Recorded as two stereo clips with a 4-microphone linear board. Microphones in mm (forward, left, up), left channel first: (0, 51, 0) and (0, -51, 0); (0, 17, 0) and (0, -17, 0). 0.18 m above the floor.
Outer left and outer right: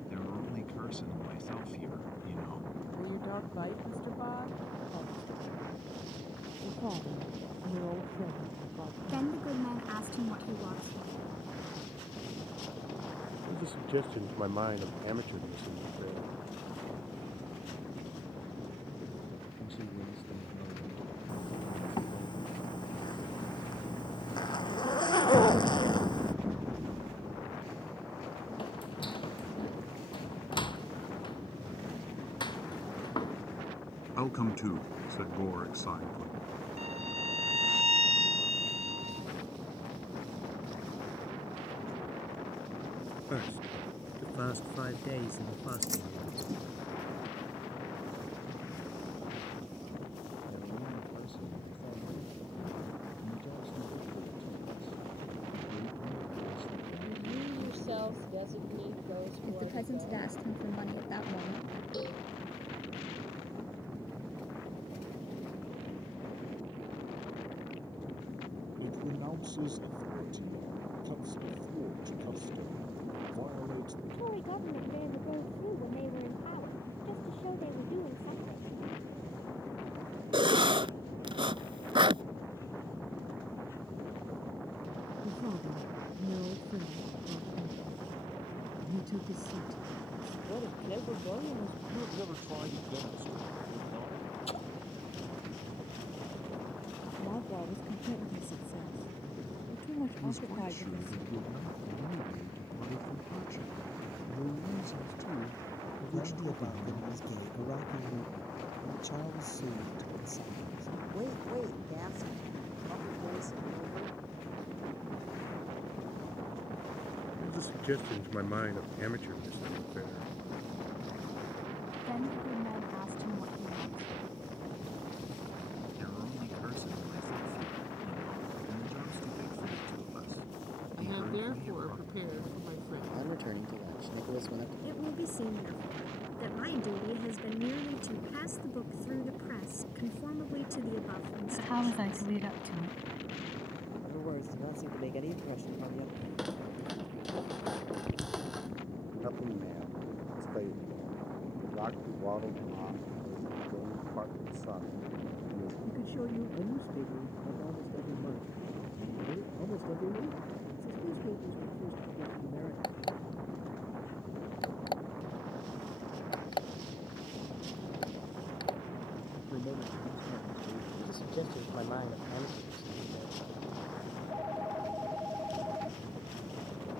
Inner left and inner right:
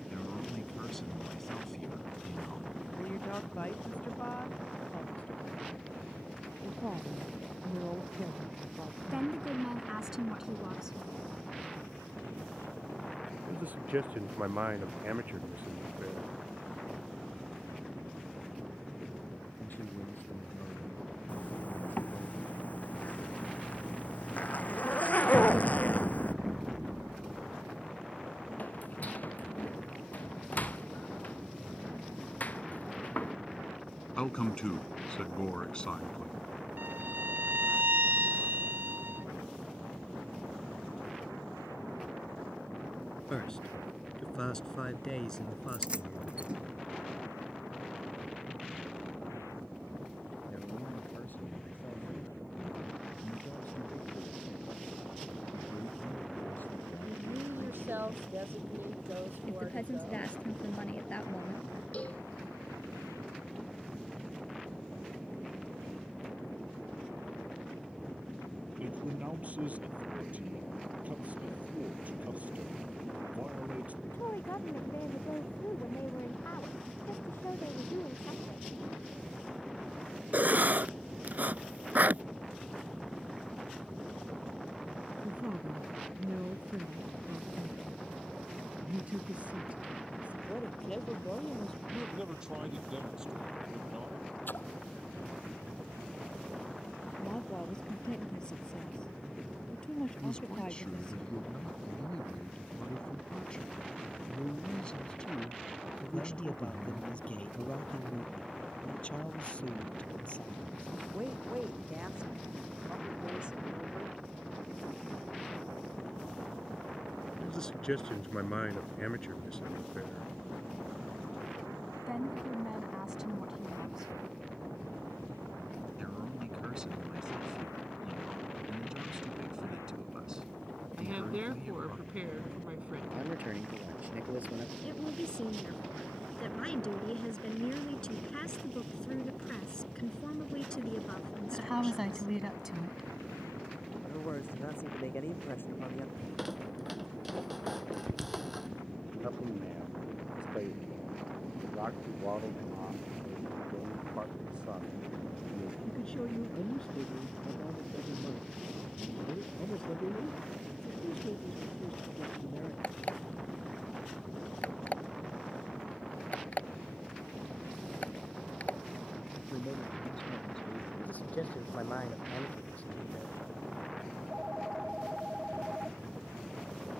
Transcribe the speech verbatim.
They're only cursing myself here, you know. Will your dog bite, Mister Bob? Oh. We'll call him. We're old friends, Mister Bob. Then the good man asked him what he was. There's a suggestion to my mind of amateurism in this fair. I'll come too, said Gore excitedly. First, to fast five days in the fasting room. You yourselves designate those who are. The peasants had asked him for money at that moment. It renounces authority, cuts the thwart to custom, violates the whole government gave a day through when they were in power, just to show they were doing something. The father, no criminal, he took his seat. What a clever boy. You've never tried to demonstrate, no? My boy was content with his success. They're too much occupied with this. Plenty about them was gay, rocking and Charles soothed in silence. Wait, wait, gasped. Couple voice over. There's a suggestion to my mind of amateurism in the affair. Then the good man asked him what he was. There were only cursing myself here, you know, and the job's too big for the two of us. I have therefore prepared for my friend. On returning to lunch, Nicholas went up. It will be seen, therefore, that my duty has been merely to pass the book through the press conformably to the above instructions. How was I to lead up to it? Your words do not seem to make any impression upon the other. Up in the mail, spade again. The doctor waddled him off, going to part of the sun. He could show you a newspaper about it every month. Almost every week. The newspapers were first to get to America. For a moment, it was suggested to my mind of amateurism.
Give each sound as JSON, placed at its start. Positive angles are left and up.
{"t": 0.1, "sound": "a man speaking", "side_deg": 10}
{"t": 3.0, "sound": "a woman speaking", "side_deg": 40}
{"t": 6.6, "sound": "a woman speaking", "side_deg": -20}
{"t": 9.1, "sound": "a woman speaking", "side_deg": -15}
{"t": 13.4, "sound": "a man speaking", "side_deg": -50}
{"t": 19.6, "sound": "a man speaking", "side_deg": 65}
{"t": 21.3, "sound": "a zipper", "side_deg": 45}
{"t": 25.3, "sound": "an explosion", "side_deg": -20}
{"t": 28.6, "sound": "footsteps", "side_deg": 50}
{"t": 34.2, "sound": "a man speaking", "side_deg": 30}
{"t": 36.8, "sound": "a violin", "side_deg": -75}
{"t": 43.3, "sound": "a man speaking", "side_deg": 20}
{"t": 45.7, "sound": "keys jangling", "side_deg": -35}
{"t": 50.5, "sound": "a man speaking", "side_deg": 60}
{"t": 57.0, "sound": "a woman speaking", "side_deg": -75}
{"t": 59.5, "sound": "a woman speaking", "side_deg": 35}
{"t": 61.9, "sound": "a cowbell", "side_deg": 40}
{"t": 68.8, "sound": "a man speaking", "side_deg": -40}
{"t": 74.0, "sound": "a woman speaking", "side_deg": 70}
{"t": 80.3, "sound": "writing", "side_deg": -50}
{"t": 85.2, "sound": "a woman speaking", "side_deg": -40}
{"t": 90.5, "sound": "a woman speaking", "side_deg": 15}
{"t": 91.9, "sound": "a man speaking", "side_deg": -20}
{"t": 94.5, "sound": "a splash", "side_deg": 65}
{"t": 97.2, "sound": "a woman speaking", "side_deg": 20}
{"t": 100.2, "sound": "a man speaking", "side_deg": 30}
{"t": 106.1, "sound": "a man speaking", "side_deg": 35}
{"t": 111.1, "sound": "a woman speaking", "side_deg": -30}
{"t": 117.4, "sound": "a man speaking", "side_deg": 20}
{"t": 122.1, "sound": "a woman speaking", "side_deg": -20}
{"t": 126.0, "sound": "a man speaking", "side_deg": -20}
{"t": 131.0, "sound": "a woman speaking", "side_deg": -40}
{"t": 133.1, "sound": "a man speaking", "side_deg": -45}
{"t": 134.8, "sound": "a woman speaking", "side_deg": 25}
{"t": 141.5, "sound": "a woman speaking", "side_deg": -15}
{"t": 144.0, "sound": "a man speaking", "side_deg": 80}
{"t": 146.2, "sound": "a squeak", "side_deg": -5}
{"t": 149.2, "sound": "a man speaking", "side_deg": -30}
{"t": 155.8, "sound": "a man speaking", "side_deg": 25}
{"t": 162.8, "sound": "an alarm clock", "side_deg": 50}
{"t": 169.5, "sound": "a man speaking", "side_deg": 20}
{"t": 170.9, "sound": "a man speaking", "side_deg": 45}
{"t": 174.1, "sound": "a phone ringing", "side_deg": -20}